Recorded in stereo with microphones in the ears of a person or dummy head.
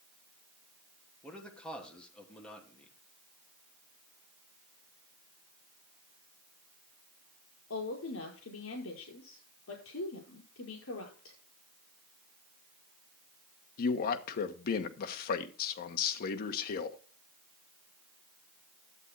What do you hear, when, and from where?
1.2 s a man speaking: 10° left (ahead or behind), 3 m
7.7 s a woman speaking: 85° left, 5 m
13.8 s a man speaking: 55° left (ahead or behind), 1.3 m